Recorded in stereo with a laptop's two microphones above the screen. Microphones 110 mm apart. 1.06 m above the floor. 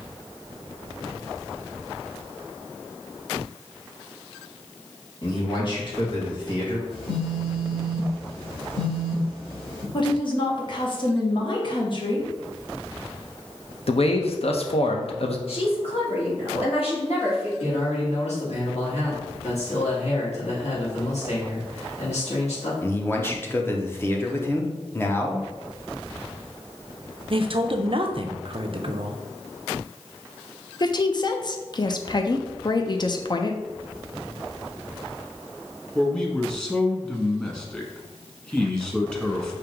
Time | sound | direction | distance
5.2 | a man speaking | 45° left (ahead or behind) | 1.4 m
6.9 | a phone buzzing | 50° left (ahead or behind) | 2 m
9.9 | a woman speaking | 45° left (ahead or behind) | 1.0 m
13.9 | a man speaking | 60° left (ahead or behind) | 0.8 m
15.5 | a woman speaking | 60° left (ahead or behind) | 1.8 m
17.6 | a man speaking | 80° left | 2.0 m
22.8 | a man speaking | 20° left (ahead or behind) | 0.8 m
27.3 | a man speaking | 50° right (ahead or behind) | 0.5 m
30.8 | a woman speaking | 40° left (ahead or behind) | 0.6 m
36.0 | a man speaking | 10° left (ahead or behind) | 1.3 m